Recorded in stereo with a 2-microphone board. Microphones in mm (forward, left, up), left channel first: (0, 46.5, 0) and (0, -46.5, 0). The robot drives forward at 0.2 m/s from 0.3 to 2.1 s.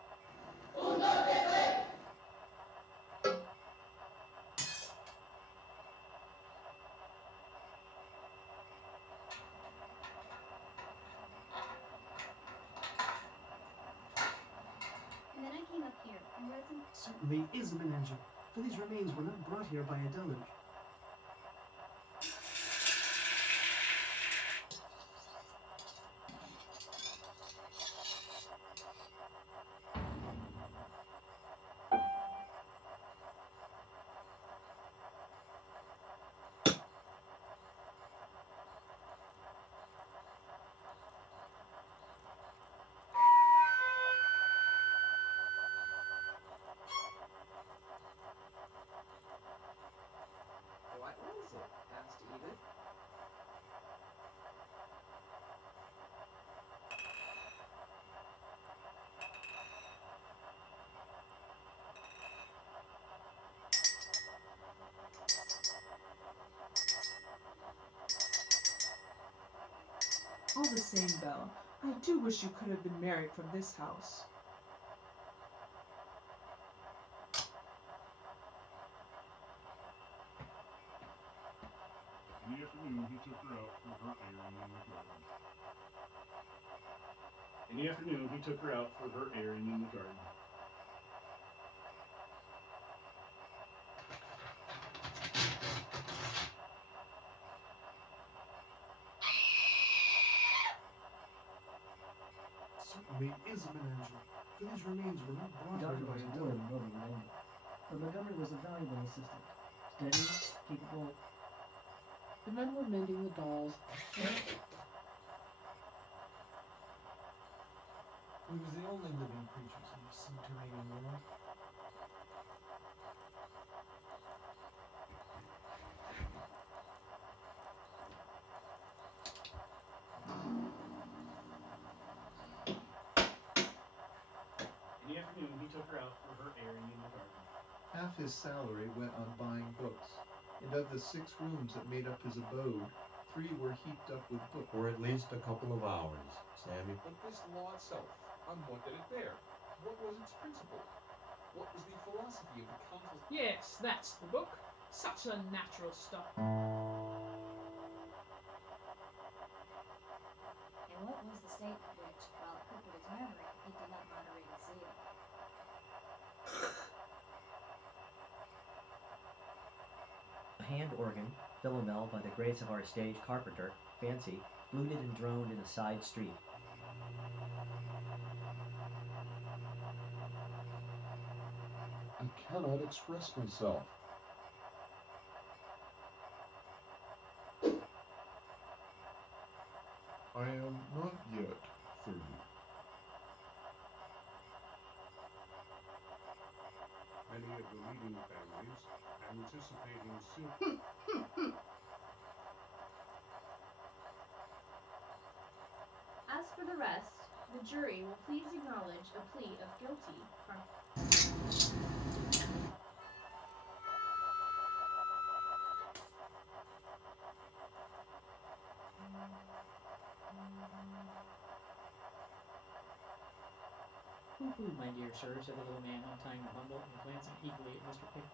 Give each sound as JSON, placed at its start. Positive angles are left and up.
{"t": 0.7, "sound": "a shout", "side_deg": 35, "distance_m": 0.7}
{"t": 3.2, "sound": "a cowbell", "side_deg": -35, "distance_m": 0.7}
{"t": 4.6, "sound": "dishes clattering", "side_deg": -10, "distance_m": 1.4}
{"t": 9.3, "sound": "scissors", "side_deg": 50, "distance_m": 1.0}
{"t": 15.3, "sound": "a woman speaking", "side_deg": 55, "distance_m": 1.2}
{"t": 16.9, "sound": "a man speaking", "side_deg": -45, "distance_m": 1.6}
{"t": 22.2, "sound": "frying", "side_deg": 20, "distance_m": 0.6}
{"t": 24.7, "sound": "cutlery clinking", "side_deg": -85, "distance_m": 0.6}
{"t": 29.9, "sound": "an explosion", "side_deg": 65, "distance_m": 0.6}
{"t": 31.9, "sound": "a piano", "side_deg": -85, "distance_m": 1.0}
{"t": 36.6, "sound": "breaking glass", "side_deg": -70, "distance_m": 1.1}
{"t": 43.1, "sound": "a flute", "side_deg": 25, "distance_m": 1.2}
{"t": 46.9, "sound": "a violin", "side_deg": 65, "distance_m": 1.0}
{"t": 50.9, "sound": "a woman speaking", "side_deg": -35, "distance_m": 1.6}
{"t": 56.9, "sound": "a clink", "side_deg": 80, "distance_m": 0.7}
{"t": 63.7, "sound": "a bell", "side_deg": 5, "distance_m": 1.1}
{"t": 70.5, "sound": "a woman speaking", "side_deg": 35, "distance_m": 0.7}
{"t": 77.3, "sound": "a camera shutter", "side_deg": 0, "distance_m": 1.7}
{"t": 80.4, "sound": "footsteps", "side_deg": -30, "distance_m": 0.7}
{"t": 82.4, "sound": "a man speaking", "side_deg": 40, "distance_m": 1.2}
{"t": 87.7, "sound": "a man speaking", "side_deg": 40, "distance_m": 1.2}
{"t": 94.0, "sound": "tearing paper", "side_deg": 0, "distance_m": 1.1}
{"t": 99.2, "sound": "a scream", "side_deg": -55, "distance_m": 1.0}
{"t": 102.8, "sound": "a man speaking", "side_deg": -25, "distance_m": 1.4}
{"t": 105.7, "sound": "a man speaking", "side_deg": -20, "distance_m": 1.0}
{"t": 110.1, "sound": "dishes clattering", "side_deg": -45, "distance_m": 1.6}
{"t": 112.5, "sound": "a woman speaking", "side_deg": -10, "distance_m": 0.9}
{"t": 113.9, "sound": "a squeak", "side_deg": 5, "distance_m": 0.7}
{"t": 118.5, "sound": "a man speaking", "side_deg": -25, "distance_m": 2.0}
{"t": 125.1, "sound": "a crack", "side_deg": -65, "distance_m": 1.1}
{"t": 130.1, "sound": "dripping", "side_deg": 45, "distance_m": 0.7}
{"t": 132.7, "sound": "hammering", "side_deg": -30, "distance_m": 1.8}
{"t": 135.0, "sound": "a man speaking", "side_deg": -35, "distance_m": 1.5}
{"t": 137.9, "sound": "a man speaking", "side_deg": 60, "distance_m": 1.2}
{"t": 144.7, "sound": "a man speaking", "side_deg": -20, "distance_m": 0.8}
{"t": 147.0, "sound": "a man speaking", "side_deg": -30, "distance_m": 1.7}
{"t": 153.3, "sound": "a woman speaking", "side_deg": 30, "distance_m": 0.6}
{"t": 156.4, "sound": "a guitar", "side_deg": -55, "distance_m": 1.5}
{"t": 160.9, "sound": "a woman speaking", "side_deg": 10, "distance_m": 1.1}
{"t": 166.5, "sound": "a cough", "side_deg": 35, "distance_m": 0.7}
{"t": 170.6, "sound": "a man speaking", "side_deg": -15, "distance_m": 0.6}
{"t": 176.5, "sound": "a microwave", "side_deg": -40, "distance_m": 1.8}
{"t": 182.2, "sound": "a man speaking", "side_deg": -15, "distance_m": 1.3}
{"t": 187.6, "sound": "a whoosh", "side_deg": 70, "distance_m": 0.9}
{"t": 190.3, "sound": "a man speaking", "side_deg": 0, "distance_m": 0.6}
{"t": 197.3, "sound": "a man speaking", "side_deg": -35, "distance_m": 0.7}
{"t": 200.6, "sound": "laughter", "side_deg": 40, "distance_m": 1.0}
{"t": 206.3, "sound": "a woman speaking", "side_deg": -45, "distance_m": 1.2}
{"t": 211.0, "sound": "a crack", "side_deg": -55, "distance_m": 1.9}
{"t": 213.0, "sound": "a flute", "side_deg": 15, "distance_m": 1.3}
{"t": 215.9, "sound": "a dropped coin", "side_deg": -20, "distance_m": 0.6}
{"t": 219.0, "sound": "a phone buzzing", "side_deg": 45, "distance_m": 1.7}
{"t": 224.4, "sound": "a man speaking", "side_deg": 40, "distance_m": 0.6}